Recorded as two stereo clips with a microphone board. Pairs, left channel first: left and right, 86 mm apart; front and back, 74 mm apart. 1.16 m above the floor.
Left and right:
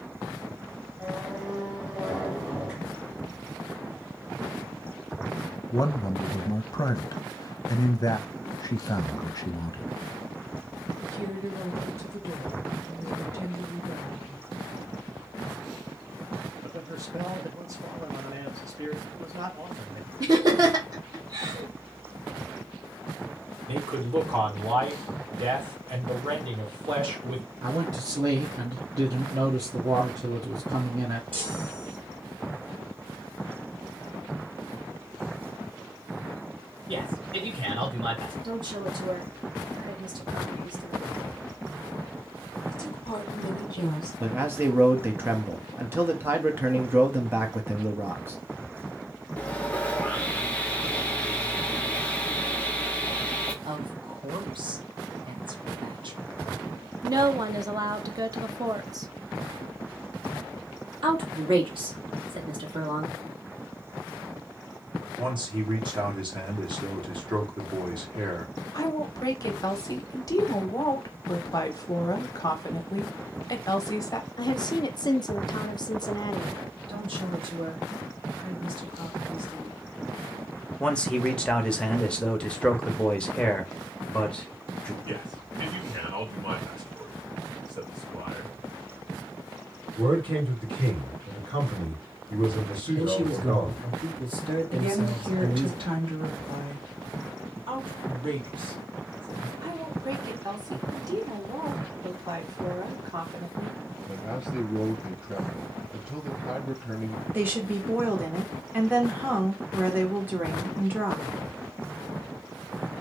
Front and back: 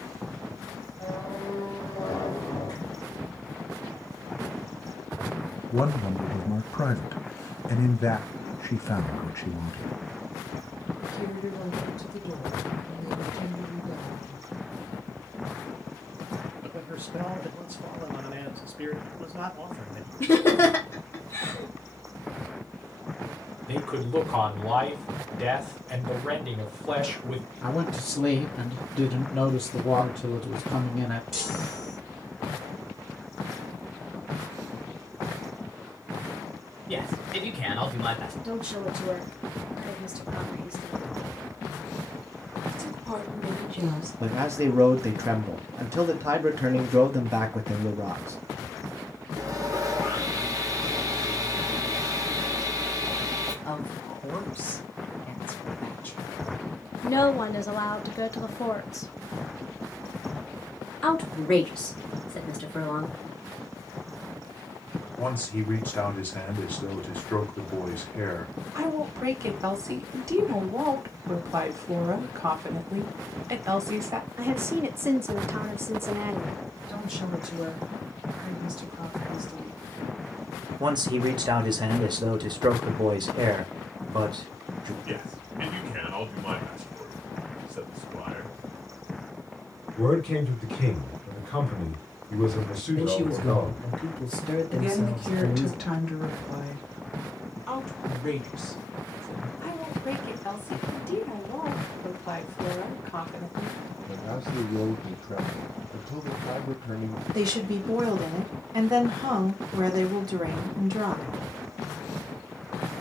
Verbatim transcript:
One bundle was marked private, and in that she found what she wanted. Carried her right to the door, and they were tenderly guided. But her spell had once fallen on a man whose spirit was not often. They could look on life, death, and the rending of flesh with... I went to sleep and didn't notice the water till it was coming in at... Yes, if you can, I'll do my best. Don't show it to her. I think Mister Connery is took part in many kills. But as they rode, they trembled, until the tide returning drove them back within the rocks. Of course, answered Patrick. No one is allowed to go to the forts. Outrageous, said Mister Furlong. Once he reached out his hand as though to stroke the boy's hair. I won't break it, Elsie. Dear won't, replied Flora confidently. And Elsie sat. I have seen it since in the town of Cincinnati. Don't show it to her, cried Mister Coffin. Once he reached out his hand as though to stroke the boy's hair, but... Yes, if you can, I'll do my best for you, said the squire. Word came to the king that a company he was in pursuit of. She was gone, and people stirred themselves. Again, here took time to reply. Outrageous. I won't break it, Elsie. Indeed I won't, replied Flora confidently. But as they rode, they trembled, until the tide returning. They should be boiled in it, and then hung where they will drain and dry.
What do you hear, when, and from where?
1.0 s a squeak: 20° right, 1.7 m
5.7 s a man speaking: 45° left, 0.5 m
11.0 s a woman speaking: 35° right, 1.1 m
16.6 s a man speaking: 125° right, 0.9 m
20.2 s laughter: 55° right, 1.0 m
23.7 s a man speaking: 95° right, 1.8 m
27.6 s a man speaking: 80° right, 0.8 m
31.3 s a chime: 95° right, 2 m
36.9 s a man speaking: 90° right, 2 m
38.4 s a woman speaking: 105° right, 1.4 m
42.7 s a woman speaking: 105° left, 0.9 m
44.2 s a man speaking: 145° right, 0.8 m
49.4 s sawing: 160° left, 0.7 m
53.6 s a woman speaking: 65° right, 0.9 m
57.0 s a woman speaking: 45° right, 0.5 m
61.0 s a woman speaking: 80° right, 1.5 m
65.2 s a man speaking: 65° right, 1.3 m
68.7 s a woman speaking: 135° left, 0.8 m
74.4 s a woman speaking: 125° left, 0.5 m
76.9 s a woman speaking: 100° right, 1.9 m
80.8 s a man speaking: 170° left, 0.8 m
85.0 s a man speaking: 115° right, 1.7 m
90.0 s a man speaking: 85° right, 2 m
92.9 s a man speaking: 75° right, 1.9 m
94.7 s a woman speaking: 95° right, 1.8 m
97.7 s a woman speaking: 80° right, 2 m
99.6 s a woman speaking: 55° right, 1.2 m
104.1 s a man speaking: 10° right, 0.8 m
107.3 s a woman speaking: 155° right, 1.2 m